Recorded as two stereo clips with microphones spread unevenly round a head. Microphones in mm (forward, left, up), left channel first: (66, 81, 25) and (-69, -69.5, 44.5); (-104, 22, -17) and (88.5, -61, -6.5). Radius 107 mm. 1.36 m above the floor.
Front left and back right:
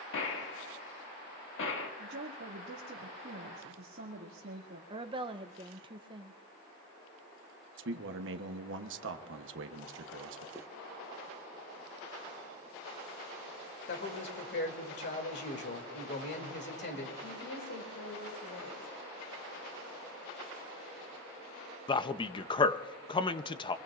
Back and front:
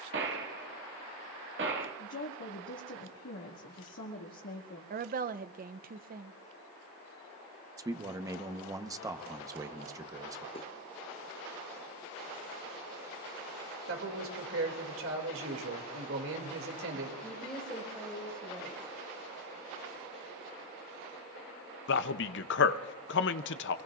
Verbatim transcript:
Judged by the distant appearance of the summit of Snaefell, Arabella had gained too thin. Sweetwater made only one stop on his way to Mister Gray's hut. Duffel was prepared for the child as usual, and Gauvain and his attendant deviously hurried away. That'll be G'Kar, coming to tell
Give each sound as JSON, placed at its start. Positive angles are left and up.
{"t": 0.1, "sound": "a gunshot", "azimuth_deg": 15, "distance_m": 2.0}
{"t": 2.0, "sound": "a woman speaking", "azimuth_deg": -175, "distance_m": 2.0}
{"t": 4.9, "sound": "a woman speaking", "azimuth_deg": -70, "distance_m": 0.6}
{"t": 7.8, "sound": "a man speaking", "azimuth_deg": -100, "distance_m": 1.0}
{"t": 10.6, "sound": "footsteps", "azimuth_deg": 180, "distance_m": 1.4}
{"t": 13.9, "sound": "a man speaking", "azimuth_deg": 10, "distance_m": 2.5}
{"t": 17.2, "sound": "a woman speaking", "azimuth_deg": 70, "distance_m": 5.5}
{"t": 21.9, "sound": "a man speaking", "azimuth_deg": 115, "distance_m": 0.6}